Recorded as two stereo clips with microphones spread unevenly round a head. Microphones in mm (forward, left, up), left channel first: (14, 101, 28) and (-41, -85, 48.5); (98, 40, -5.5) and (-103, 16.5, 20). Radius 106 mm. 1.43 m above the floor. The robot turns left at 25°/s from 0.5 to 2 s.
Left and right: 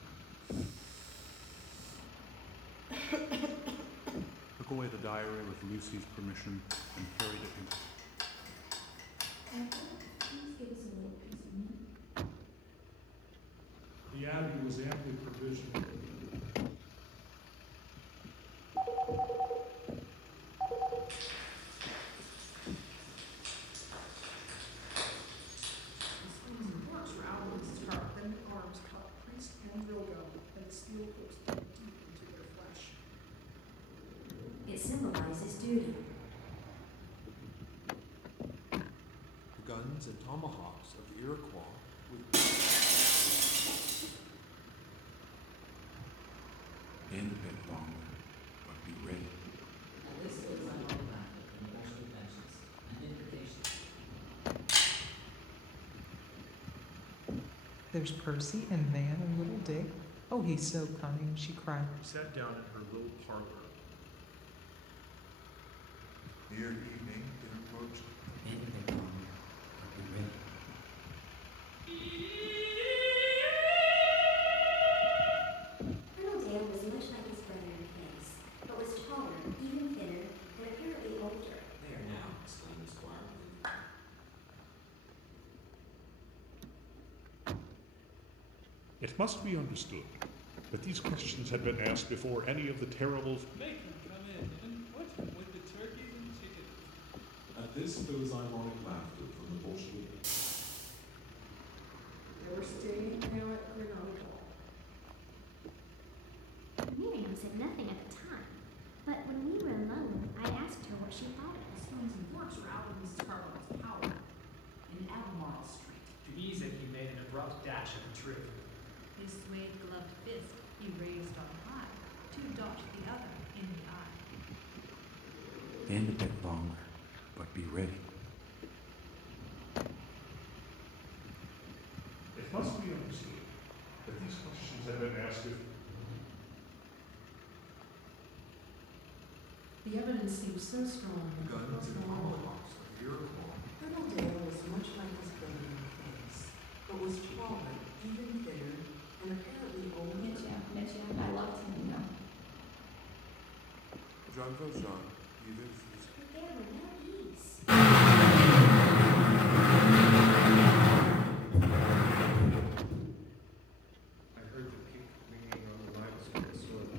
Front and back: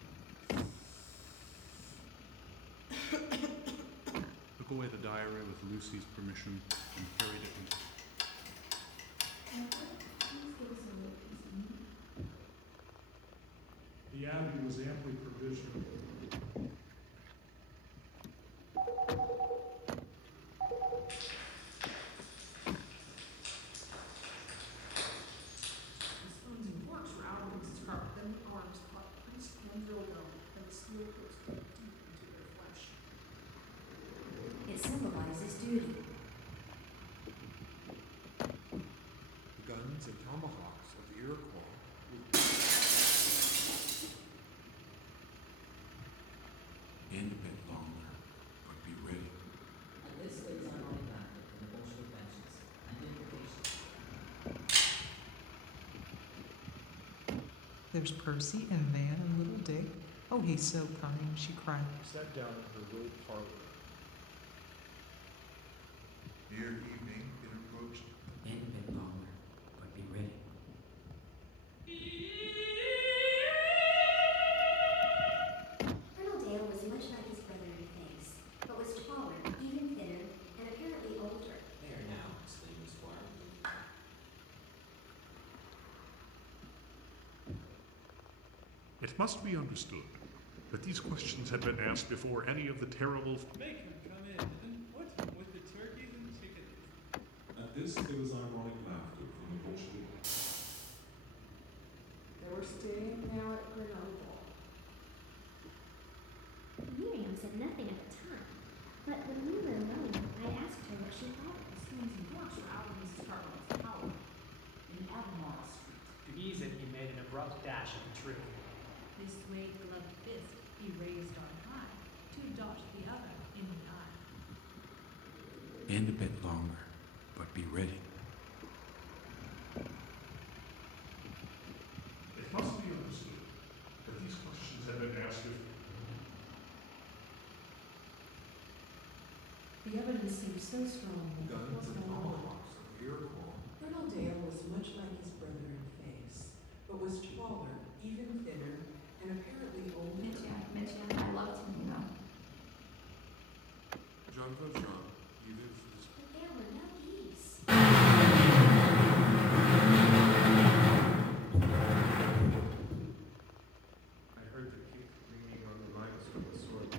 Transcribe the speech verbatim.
Took away the diary with Lucy's permission and carried it in. The Abbey was amply provisioned. Works for Albert's car, then the arms caught priest and Vilgo, then the steel hooks deep into their flesh. It symbolizes duty. The guns and tomahawks of the Iroquois with independent, but be ready. And this is unromantic in emotional vengeance and implications. There's Percy and Van and little Dick. Oh, he's so kind, she cried. He sat down in her little parlor. Ere evening approached. Independent, but be ready. Colonel Dale was much like his brother in face, but was taller, even thinner, and apparently older. There now, exclaimed the squire. It must be understood that these questions had been asked before any of the terrible... Make him come in and put him with the turkeys and chickens. At this, there was ironic laughter from the Bolshevik. They were staying now at Grenoble. Miriam said nothing at the time, but when we were alone, I asked her what she thought of the stones and forks for Albert's Scarlet's power in Albemarle Street. To ease it, he made an abrupt dash of the truth. His suede gloved fist he raised on high, to dot the other in the eye. End a bit longer, but be ready. It must be understood that these questions have been asked if... The evidence seems so strong that the guns and tomahawks of the Iroquois. Colonel Dale was much like his brother in face, but was taller, even thinner, and apparently older. Mitchell, I loved him, you know. Jean Valjean, you live for this. But there were no ease. I heard the peak ringing on the limestone soil.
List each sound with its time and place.
2.9 s a cough: 20° right, 1.1 m
4.6 s a man speaking: 150° left, 0.6 m
6.7 s ticking: 5° left, 0.7 m
9.5 s a woman speaking: 40° right, 3 m
14.1 s a man speaking: 135° right, 1.7 m
18.8 s a phone ringing: 175° left, 1.0 m
21.1 s frying: 50° right, 4.5 m
26.2 s a woman speaking: 135° right, 2 m
28.1 s a woman speaking: 140° right, 1.5 m
34.7 s a woman speaking: 60° left, 1.8 m
39.6 s a man speaking: 135° left, 0.9 m
42.3 s breaking glass: 150° right, 1.2 m
47.1 s a man speaking: 20° right, 1.1 m
50.0 s a man speaking: 75° right, 3 m
53.6 s a camera shutter: 145° left, 3 m
57.9 s a woman speaking: 15° right, 0.7 m
62.0 s a man speaking: 110° right, 0.7 m
66.5 s a man speaking: 150° left, 1.5 m
68.4 s a man speaking: 135° right, 1.2 m
71.9 s singing: 50° right, 5 m
76.2 s a woman speaking: 35° left, 3 m
81.8 s a man speaking: 100° left, 4 m
83.6 s a clap: 175° right, 1.8 m
89.0 s a man speaking: 165° right, 0.5 m
93.5 s a woman speaking: 135° left, 1.5 m
97.6 s a man speaking: 150° left, 2.5 m
100.2 s frying: 130° right, 2 m
102.4 s a woman speaking: 65° right, 1.8 m
106.9 s a woman speaking: 115° right, 0.8 m
111.7 s a woman speaking: 110° right, 2.5 m
116.2 s a man speaking: 90° left, 2.5 m
119.2 s a woman speaking: 130° right, 1.1 m
125.9 s a man speaking: 30° right, 0.6 m
132.3 s a man speaking: 10° right, 2.5 m
135.7 s a whoosh: 80° right, 1.9 m
139.8 s a woman speaking: 125° right, 1.6 m
141.4 s a man speaking: 110° right, 2 m
143.8 s a woman speaking: 135° left, 4.5 m
150.2 s a woman speaking: 5° left, 3.5 m
154.3 s a man speaking: 175° left, 1.3 m
156.2 s a woman speaking: 10° left, 1.6 m
157.7 s a drill: 95° left, 4.5 m
164.4 s a man speaking: 145° right, 1.6 m